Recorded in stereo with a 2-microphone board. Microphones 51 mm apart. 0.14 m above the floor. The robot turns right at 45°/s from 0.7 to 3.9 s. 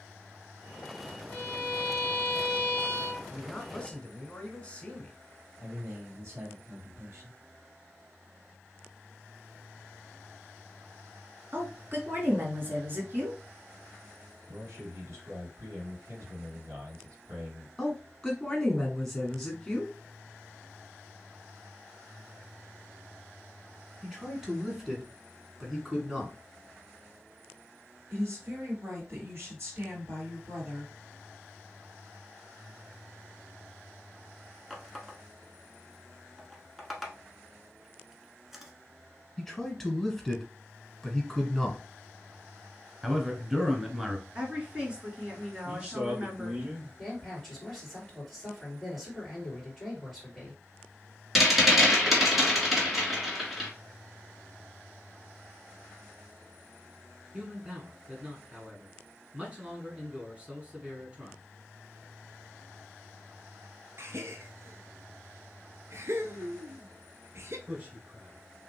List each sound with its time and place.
1.3 s a violin: 40° left, 3 m; by 3.2 s 125° left, 3 m
3.3 s a man speaking: 15° left (ahead or behind), 1.1 m; by 5.2 s 20° left (ahead or behind), 1.1 m
5.6 s a man speaking: 45° right (ahead or behind), 3 m
11.5 s a woman speaking: 45° right (ahead or behind), 1.8 m
14.5 s a man speaking: 60° right (ahead or behind), 3.5 m
17.8 s a woman speaking: 5° left (ahead or behind), 1.1 m
24.0 s a man speaking: 5° right (ahead or behind), 1.6 m
28.1 s a woman speaking: 45° right (ahead or behind), 3.5 m
34.7 s a running tap: 5° right (ahead or behind), 1.0 m
39.4 s a man speaking: 5° left (ahead or behind), 1.4 m
43.0 s a man speaking: 10° right (ahead or behind), 1.4 m
44.4 s a woman speaking: 20° right (ahead or behind), 1.9 m
45.6 s a man speaking: 25° right (ahead or behind), 2.5 m
47.0 s a man speaking: 5° left (ahead or behind), 3 m
51.4 s a rattle: 5° right (ahead or behind), 2 m
57.3 s a man speaking: 25° right (ahead or behind), 1.5 m
64.0 s a gasp: 60° right (ahead or behind), 0.8 m
67.7 s a man speaking: 30° right (ahead or behind), 1.8 m